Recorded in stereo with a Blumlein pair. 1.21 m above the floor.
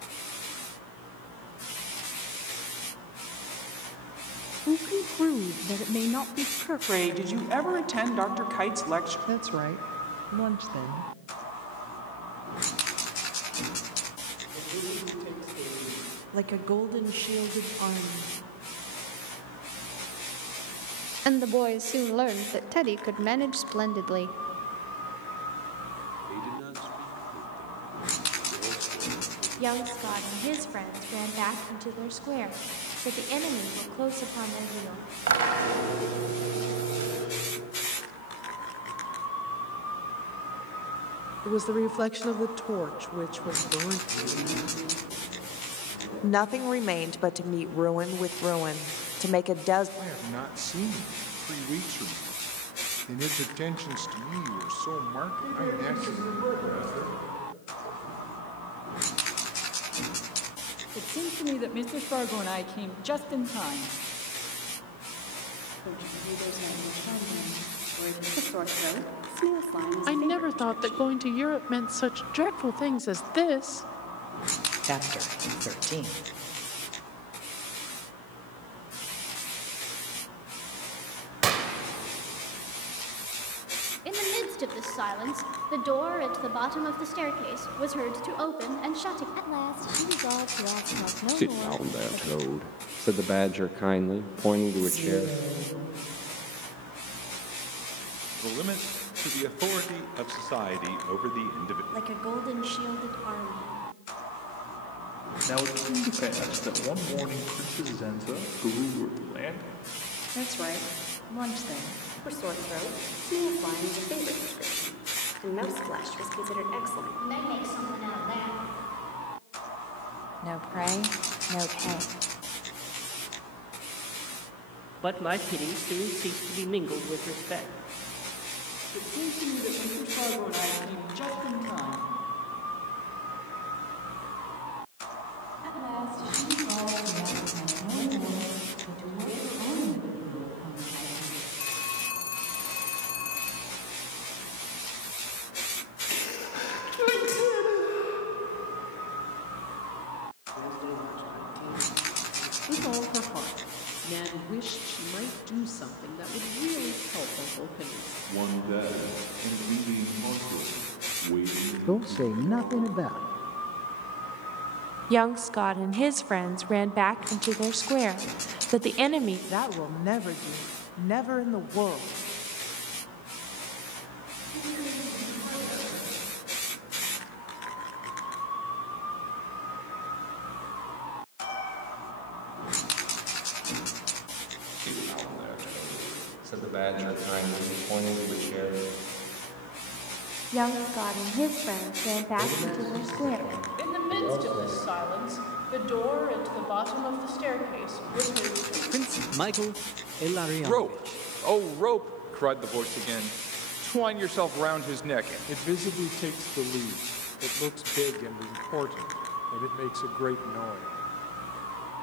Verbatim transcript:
Who can prove that it may not be perfect? Ray, did you ever attend Doctor Kite's lecture? That's right. Lunch then. Like a golden shielded arm. And the boys soon learned that Teddy could manage splendidly. Young Scott and his friends ran back into their square, but the enemy were close upon their heels. It was the reflection of the torch which was burnt. Nothing remained but to meet ruin with ruin, to make a dozen. I have not seen him for three weeks or more, and his attentions to me were so marked. I naturally. It seems to me that Mister Spargo and I came just in time. I never thought that going to Europe meant such dreadful things as this. Chapter thirteen. In the midst of this silence, the door at the bottom of the staircase was heard to open and shut. At last, she resolved to ask us no Sit more. Sit down there, Toad, said the Badger kindly, pointing to a chair. The limit to the authority of society over the individual. Like a golden shielded army. Now it came to pass that one morning Princess Zenza, who ruled the land. That's right. Lunch then. For sore throat, snail slime is a favorite prescription, and mouse flesh was considered excellent. They make something out of that. No prey, no pay. But my pity soon ceased to be mingled with respect. It seems to me that Mister Spargo and I came just in time. At last, she resolved to have no more but to work her own little conversation. With all her heart, Nan wished she might do something that would really help Uncle Henry. One day, and leaving Margaret, waiting. Don't say nothing about it. Young Scott and his friends ran back into their square, but the enemy... That will never do. Never in the world. Said the Badger kindly, pointing to the chair. Young Scott and his friends ran back into their square. In the midst of this silence, the door at the bottom of the staircase was heard to... Prince Michael Ilarion. Rope! Oh, rope! Cried the voice again. Twine yourself round his neck. It visibly takes the lead. It looks big and important, and it makes a great noise.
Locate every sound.
4.7 s a woman speaking: 15° left, 0.7 m
6.9 s a woman speaking: 15° right, 2.5 m
9.3 s a woman speaking: 55° right, 0.7 m
14.5 s a man speaking: 55° right, 4 m
16.3 s a woman speaking: 60° right, 1.1 m
21.2 s a woman speaking: 45° right, 0.7 m
26.3 s a man speaking: 45° right, 3 m
29.6 s a woman speaking: 50° right, 2 m
35.3 s a drill: 65° right, 5.5 m
41.5 s a woman speaking: straight ahead, 1.0 m
44.1 s a man speaking: 65° left, 7.5 m
46.2 s a woman speaking: 35° left, 0.8 m
50.0 s a man speaking: 35° right, 1.3 m
55.4 s a man speaking: 45° right, 5 m
61.0 s a man speaking: 15° left, 2 m
65.8 s a woman speaking: 60° left, 2.5 m
68.4 s a woman speaking: 45° right, 2.5 m
70.1 s a woman speaking: 20° left, 0.5 m
74.9 s a man speaking: 15° right, 2 m
81.4 s a gunshot: 30° right, 3 m
84.0 s a woman speaking: 20° right, 2.5 m
89.4 s a woman speaking: 60° left, 0.7 m
91.3 s a man speaking: straight ahead, 0.7 m
94.8 s a woman speaking: 25° right, 6 m
98.4 s a man speaking: 40° right, 1.5 m
101.9 s a woman speaking: 25° right, 2.5 m
105.5 s a man speaking: 25° left, 3 m
110.3 s a woman speaking: 15° left, 3.5 m
112.2 s a woman speaking: 20° left, 4 m
117.2 s a woman speaking: 40° left, 8.5 m
120.4 s a woman speaking: 10° left, 1.4 m
125.0 s a man speaking: 5° right, 1.9 m
128.9 s a man speaking: 35° left, 4 m
135.6 s a woman speaking: 25° right, 10 m
141.6 s a phone ringing: 55° left, 4 m
146.1 s a sneeze: 55° left, 1.9 m
150.6 s a man speaking: 60° left, 3.5 m
152.7 s a woman speaking: 35° left, 1.8 m
158.3 s a man speaking: 60° right, 2 m
161.9 s a man speaking: 5° left, 0.6 m
165.1 s a woman speaking: 25° right, 0.8 m
169.5 s a woman speaking: 45° left, 0.9 m
174.5 s a man speaking: 60° right, 9.5 m
181.4 s a cat meowing: 65° left, 6 m
184.8 s a man speaking: 45° right, 5.5 m
190.5 s a woman speaking: 5° left, 2.0 m
192.4 s a man speaking: straight ahead, 4.5 m
193.8 s a woman speaking: 25° left, 5 m
198.9 s a man speaking: 25° right, 0.7 m
200.6 s a man speaking: 30° right, 0.9 m
205.5 s a man speaking: 30° left, 1.3 m